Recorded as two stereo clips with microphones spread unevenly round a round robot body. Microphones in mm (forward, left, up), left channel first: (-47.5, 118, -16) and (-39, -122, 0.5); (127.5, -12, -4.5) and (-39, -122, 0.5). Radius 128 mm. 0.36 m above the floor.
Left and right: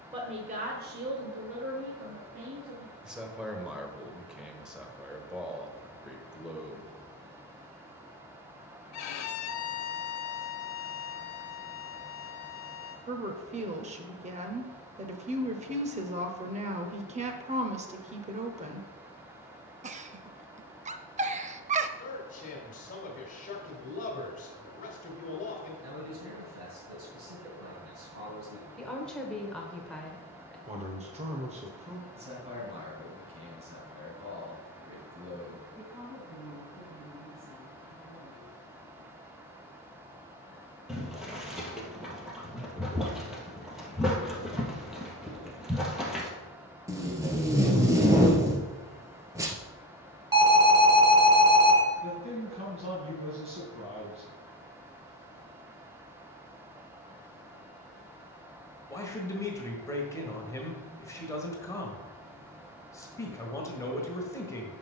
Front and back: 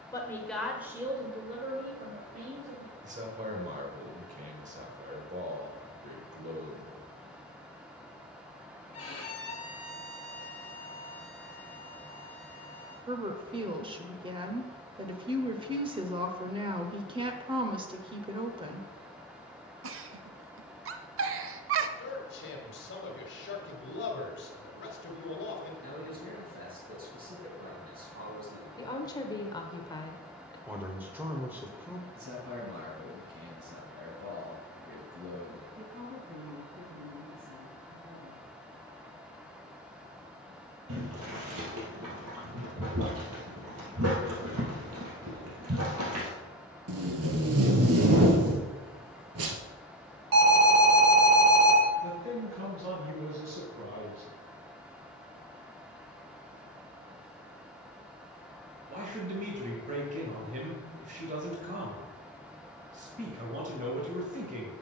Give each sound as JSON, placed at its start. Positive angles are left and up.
{"t": 0.1, "sound": "a woman speaking", "azimuth_deg": -20, "distance_m": 1.0}
{"t": 3.0, "sound": "a man speaking", "azimuth_deg": 180, "distance_m": 1.4}
{"t": 8.9, "sound": "a violin", "azimuth_deg": 105, "distance_m": 0.8}
{"t": 13.1, "sound": "a woman speaking", "azimuth_deg": -120, "distance_m": 0.9}
{"t": 19.8, "sound": "a giggle", "azimuth_deg": -150, "distance_m": 0.6}
{"t": 22.0, "sound": "a man speaking", "azimuth_deg": 40, "distance_m": 1.8}
{"t": 25.8, "sound": "a man speaking", "azimuth_deg": -115, "distance_m": 3.5}
{"t": 28.8, "sound": "a woman speaking", "azimuth_deg": 20, "distance_m": 1.0}
{"t": 30.7, "sound": "a man speaking", "azimuth_deg": -75, "distance_m": 1.0}
{"t": 32.1, "sound": "a man speaking", "azimuth_deg": -155, "distance_m": 3.0}
{"t": 35.8, "sound": "a woman speaking", "azimuth_deg": -165, "distance_m": 3.0}
{"t": 40.9, "sound": "boiling", "azimuth_deg": -175, "distance_m": 2.0}
{"t": 46.9, "sound": "tape being pulled", "azimuth_deg": -165, "distance_m": 1.3}
{"t": 50.3, "sound": "an alarm", "azimuth_deg": -160, "distance_m": 4.0}
{"t": 52.0, "sound": "a man speaking", "azimuth_deg": -150, "distance_m": 3.5}
{"t": 58.9, "sound": "a man speaking", "azimuth_deg": 165, "distance_m": 1.5}